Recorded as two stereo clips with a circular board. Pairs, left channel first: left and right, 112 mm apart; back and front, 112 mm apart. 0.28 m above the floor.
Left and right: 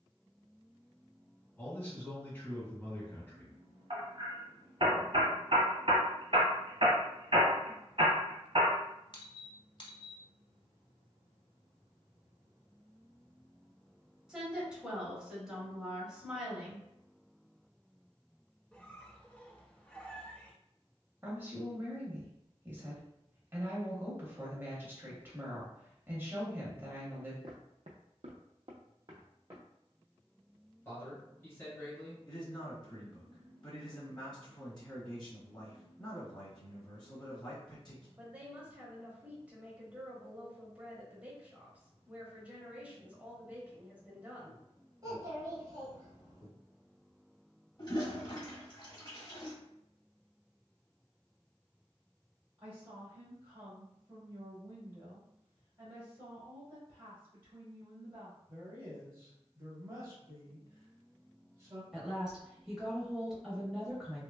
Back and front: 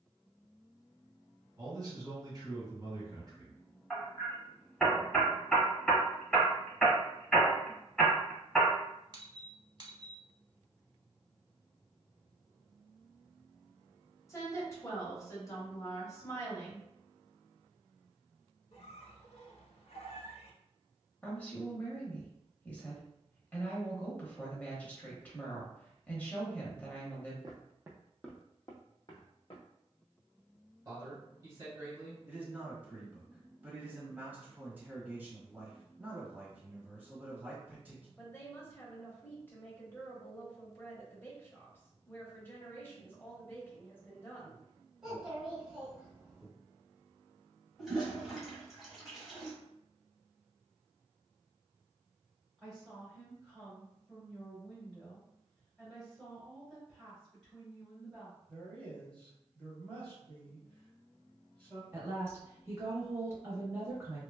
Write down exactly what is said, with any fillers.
All this is only true of the mother country. "Send at twelve," said Danglars, smiling. "Promise you will marry me," he said, "and I will go before the magistrate tomorrow, and show him that I am a live—" "Father," he said gravely, "it is not a pretty book, but it is a masterful interrogation of life, not of life universal, but of life particular." "But they must have enough wheat to make a durable loaf of bread at the bake shops, where for generations all the baking has been done." "The dirty pig." "I saw him come from your window, and I saw all that passed between you in the balcony." "There is, there must be, some—" At last he got a hold of another kind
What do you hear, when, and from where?
1.6 s a man speaking: 25° left, 1.9 m
3.9 s hammering: 95° right, 1.0 m
9.1 s a squeak: 45° left, 0.7 m
14.3 s a woman speaking: 165° right, 1.1 m
18.7 s a squeak: 170° left, 0.7 m
21.2 s a woman speaking: 125° right, 0.9 m
27.4 s footsteps: 50° right, 0.6 m; by 29.6 s 145° right, 1.1 m
30.9 s a man speaking: 40° left, 1.9 m
32.3 s a man speaking: 65° left, 1.3 m
38.2 s a woman speaking: 145° right, 0.9 m
45.0 s a child speaking: 80° right, 1.2 m
47.8 s a toilet flushing: 90° left, 1.2 m
52.6 s a woman speaking: 80° right, 1.5 m
58.5 s a man speaking: 115° right, 1.3 m
61.9 s a woman speaking: 10° right, 1.0 m